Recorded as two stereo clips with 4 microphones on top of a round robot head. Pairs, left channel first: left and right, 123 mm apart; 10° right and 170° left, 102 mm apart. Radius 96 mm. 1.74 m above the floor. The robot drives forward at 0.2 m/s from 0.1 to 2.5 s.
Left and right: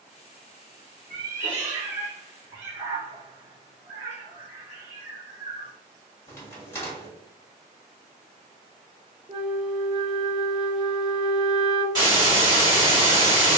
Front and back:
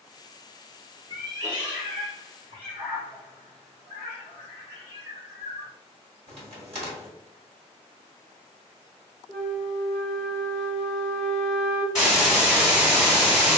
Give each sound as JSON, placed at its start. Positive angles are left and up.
{"t": 1.1, "sound": "a cat meowing", "azimuth_deg": -135, "distance_m": 1.9}
{"t": 6.3, "sound": "a crack", "azimuth_deg": 155, "distance_m": 1.1}
{"t": 9.3, "sound": "a flute", "azimuth_deg": -145, "distance_m": 0.5}
{"t": 11.9, "sound": "a hiss", "azimuth_deg": -130, "distance_m": 1.7}